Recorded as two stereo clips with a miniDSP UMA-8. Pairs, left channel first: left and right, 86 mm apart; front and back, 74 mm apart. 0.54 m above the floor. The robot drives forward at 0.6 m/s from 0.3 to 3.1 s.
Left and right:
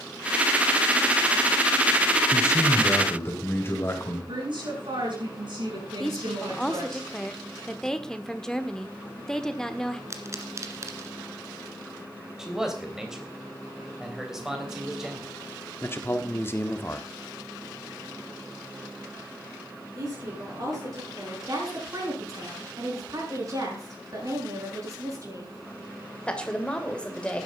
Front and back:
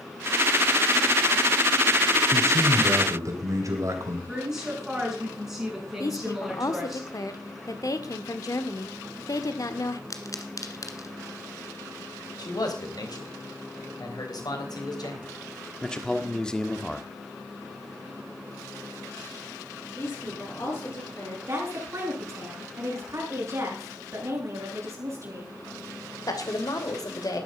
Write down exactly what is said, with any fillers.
He soon gathered that the Major Lachlan. So far as we can see the things These people also declared that they came from Germany. They did not know. She was good-natured, and her despondency was genuine. Metropolitan Museum of Art. These people also declared that is the point of the tale, and it is partly a jest, but mainly a religious mystery. Such were the models of the day.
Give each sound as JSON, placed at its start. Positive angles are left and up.
{"t": 2.3, "sound": "a man speaking", "azimuth_deg": 140, "distance_m": 2.5}
{"t": 4.3, "sound": "a woman speaking", "azimuth_deg": -95, "distance_m": 7.0}
{"t": 6.0, "sound": "a woman speaking", "azimuth_deg": 10, "distance_m": 1.2}
{"t": 10.1, "sound": "a pop", "azimuth_deg": -40, "distance_m": 1.7}
{"t": 12.4, "sound": "a man speaking", "azimuth_deg": -5, "distance_m": 3.0}
{"t": 15.8, "sound": "a man speaking", "azimuth_deg": 70, "distance_m": 1.3}
{"t": 19.9, "sound": "a woman speaking", "azimuth_deg": -50, "distance_m": 9.0}
{"t": 21.5, "sound": "a woman speaking", "azimuth_deg": -135, "distance_m": 6.0}
{"t": 26.3, "sound": "a woman speaking", "azimuth_deg": 15, "distance_m": 2.5}